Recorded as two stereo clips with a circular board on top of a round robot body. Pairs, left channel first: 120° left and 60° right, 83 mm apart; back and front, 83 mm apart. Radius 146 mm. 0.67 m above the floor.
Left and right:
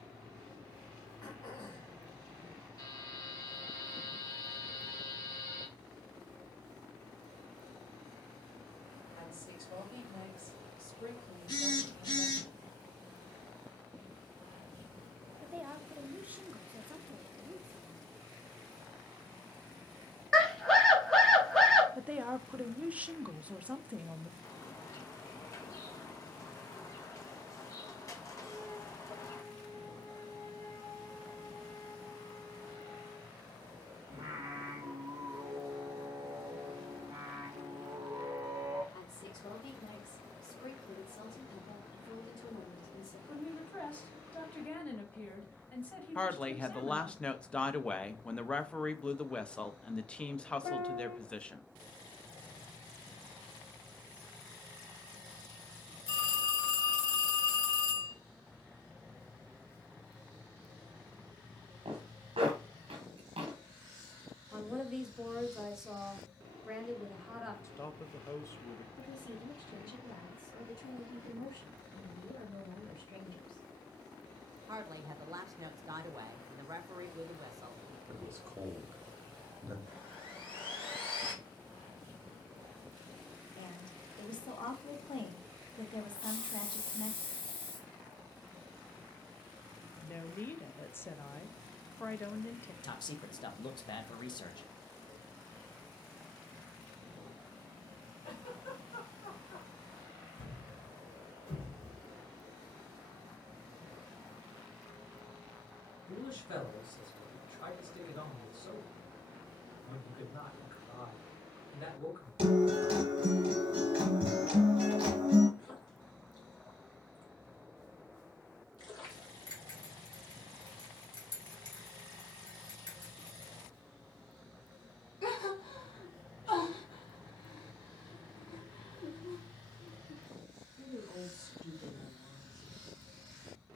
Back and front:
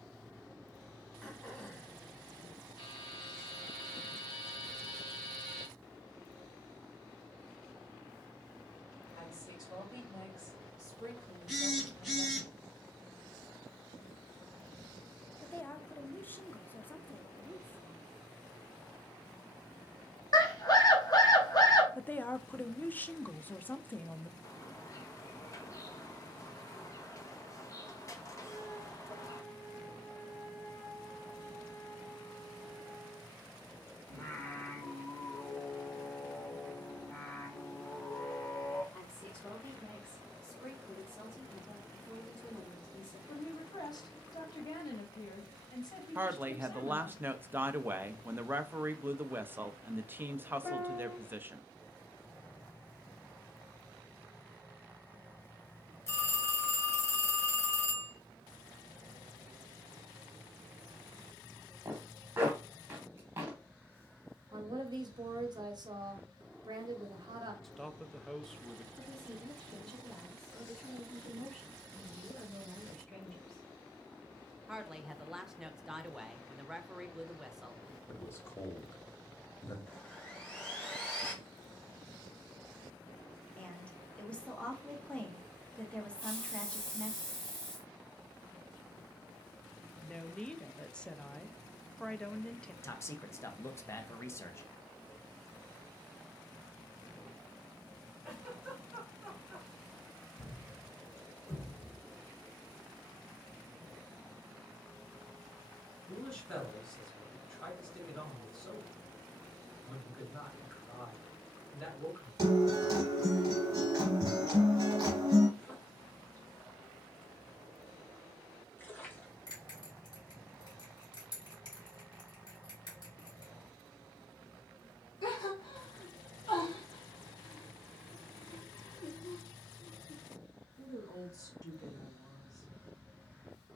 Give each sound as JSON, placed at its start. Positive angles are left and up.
{"t": 1.2, "sound": "throat clearing", "azimuth_deg": 105, "distance_m": 1.9}
{"t": 2.8, "sound": "a buzzer", "azimuth_deg": 160, "distance_m": 2.0}
{"t": 9.2, "sound": "a woman speaking", "azimuth_deg": 135, "distance_m": 2.0}
{"t": 11.5, "sound": "a phone buzzing", "azimuth_deg": 90, "distance_m": 1.6}
{"t": 15.4, "sound": "a woman speaking", "azimuth_deg": -125, "distance_m": 0.7}
{"t": 20.3, "sound": "a scream", "azimuth_deg": -155, "distance_m": 1.0}
{"t": 21.9, "sound": "a woman speaking", "azimuth_deg": -125, "distance_m": 0.5}
{"t": 24.4, "sound": "a bird", "azimuth_deg": 150, "distance_m": 0.9}
{"t": 28.4, "sound": "a flute", "azimuth_deg": 140, "distance_m": 1.6}
{"t": 34.1, "sound": "singing", "azimuth_deg": -115, "distance_m": 0.7}
{"t": 38.9, "sound": "a woman speaking", "azimuth_deg": 105, "distance_m": 1.7}
{"t": 43.3, "sound": "a woman speaking", "azimuth_deg": -175, "distance_m": 1.5}
{"t": 46.1, "sound": "a woman speaking", "azimuth_deg": 50, "distance_m": 0.5}
{"t": 50.6, "sound": "a piano", "azimuth_deg": 130, "distance_m": 2.0}
{"t": 56.1, "sound": "a phone ringing", "azimuth_deg": 125, "distance_m": 1.6}
{"t": 61.9, "sound": "a zipper", "azimuth_deg": -65, "distance_m": 0.7}
{"t": 64.5, "sound": "a woman speaking", "azimuth_deg": 25, "distance_m": 1.0}
{"t": 67.6, "sound": "a man speaking", "azimuth_deg": 95, "distance_m": 0.7}
{"t": 69.0, "sound": "a woman speaking", "azimuth_deg": 100, "distance_m": 2.5}
{"t": 74.7, "sound": "a woman speaking", "azimuth_deg": -80, "distance_m": 0.7}
{"t": 78.1, "sound": "a man speaking", "azimuth_deg": -120, "distance_m": 1.1}
{"t": 79.9, "sound": "sawing", "azimuth_deg": 110, "distance_m": 2.0}
{"t": 83.6, "sound": "a woman speaking", "azimuth_deg": 105, "distance_m": 1.1}
{"t": 86.2, "sound": "a hiss", "azimuth_deg": 100, "distance_m": 1.5}
{"t": 90.0, "sound": "a woman speaking", "azimuth_deg": 115, "distance_m": 0.5}
{"t": 92.8, "sound": "a man speaking", "azimuth_deg": 130, "distance_m": 0.7}
{"t": 98.2, "sound": "a giggle", "azimuth_deg": 90, "distance_m": 1.4}
{"t": 100.4, "sound": "a thud", "azimuth_deg": 130, "distance_m": 1.8}
{"t": 106.1, "sound": "a man speaking", "azimuth_deg": 100, "distance_m": 2.5}
{"t": 112.4, "sound": "a guitar", "azimuth_deg": -50, "distance_m": 0.7}
{"t": 115.6, "sound": "a splash", "azimuth_deg": 120, "distance_m": 1.8}
{"t": 119.5, "sound": "a bell", "azimuth_deg": 150, "distance_m": 2.0}
{"t": 125.2, "sound": "a gasp", "azimuth_deg": 150, "distance_m": 0.6}
{"t": 130.8, "sound": "a woman speaking", "azimuth_deg": 145, "distance_m": 1.5}